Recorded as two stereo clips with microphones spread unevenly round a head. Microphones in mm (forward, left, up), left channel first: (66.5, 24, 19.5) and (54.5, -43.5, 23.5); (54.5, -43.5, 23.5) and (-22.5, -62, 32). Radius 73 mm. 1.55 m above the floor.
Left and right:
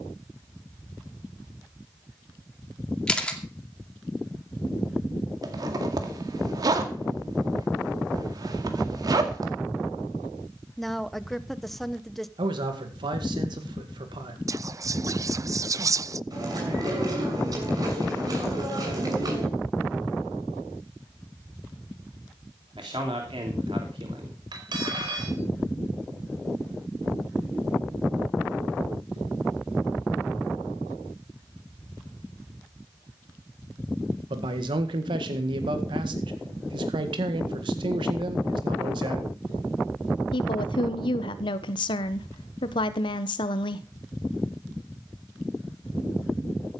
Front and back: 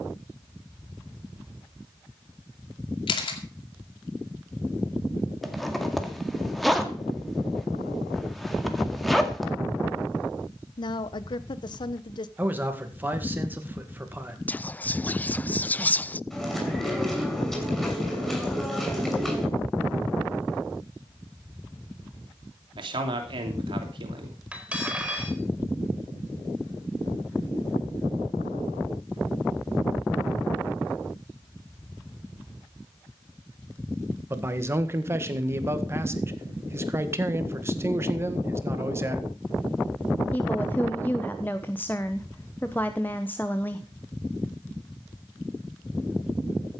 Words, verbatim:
Now Agrippa, the son of the dis- I was offered five cents a foot for pie. I shall not end without a killing. But by his own confession in the above passage, his criterion for distinguishing them is not always adequate. People with whom you have no concern, replied the man sullenly.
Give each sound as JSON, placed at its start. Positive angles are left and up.
{"t": 3.1, "sound": "a camera shutter", "azimuth_deg": 5, "distance_m": 2.0}
{"t": 5.4, "sound": "a zipper", "azimuth_deg": -80, "distance_m": 2.0}
{"t": 10.8, "sound": "a woman speaking", "azimuth_deg": -10, "distance_m": 0.8}
{"t": 12.4, "sound": "a man speaking", "azimuth_deg": -100, "distance_m": 2.5}
{"t": 14.5, "sound": "whispering", "azimuth_deg": -55, "distance_m": 0.5}
{"t": 16.3, "sound": "chewing", "azimuth_deg": -75, "distance_m": 6.5}
{"t": 22.8, "sound": "a man speaking", "azimuth_deg": -155, "distance_m": 3.0}
{"t": 24.5, "sound": "cutlery clinking", "azimuth_deg": -90, "distance_m": 4.5}
{"t": 34.3, "sound": "a man speaking", "azimuth_deg": -110, "distance_m": 1.8}
{"t": 40.3, "sound": "a woman speaking", "azimuth_deg": 90, "distance_m": 1.0}